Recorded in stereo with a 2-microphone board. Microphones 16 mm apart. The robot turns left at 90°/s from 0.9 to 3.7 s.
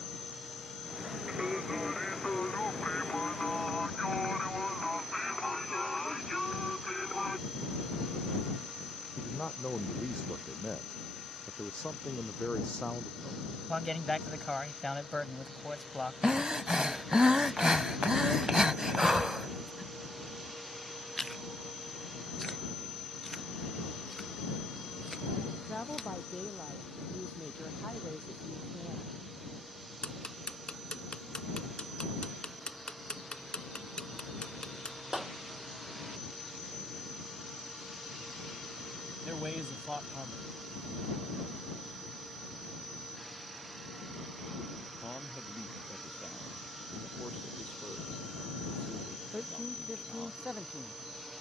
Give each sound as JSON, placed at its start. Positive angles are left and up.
{"t": 1.3, "sound": "singing", "azimuth_deg": -135}
{"t": 9.2, "sound": "a man speaking", "side_deg": 70}
{"t": 13.7, "sound": "a man speaking", "side_deg": 10}
{"t": 16.2, "sound": "breathing", "side_deg": -50}
{"t": 21.2, "sound": "chewing", "side_deg": 25}
{"t": 25.6, "sound": "a woman speaking", "side_deg": 75}
{"t": 30.0, "sound": "ticking", "side_deg": 70}
{"t": 35.1, "sound": "a clap", "side_deg": -35}
{"t": 39.2, "sound": "a man speaking", "side_deg": -45}
{"t": 45.0, "sound": "a man speaking", "side_deg": 50}
{"t": 49.3, "sound": "a man speaking", "side_deg": -60}